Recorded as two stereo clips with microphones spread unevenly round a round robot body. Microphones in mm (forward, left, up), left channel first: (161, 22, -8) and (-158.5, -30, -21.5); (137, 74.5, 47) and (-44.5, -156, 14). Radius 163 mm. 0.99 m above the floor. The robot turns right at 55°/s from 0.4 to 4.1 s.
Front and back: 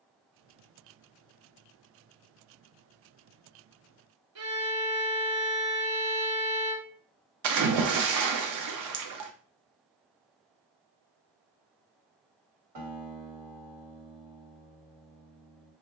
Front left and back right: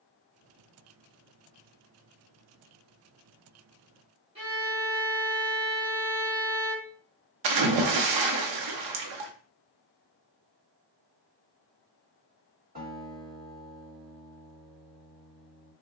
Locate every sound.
4.3 s a violin: 170° left, 1.2 m
7.4 s a splash: 135° right, 0.6 m
12.8 s a guitar: 165° left, 1.3 m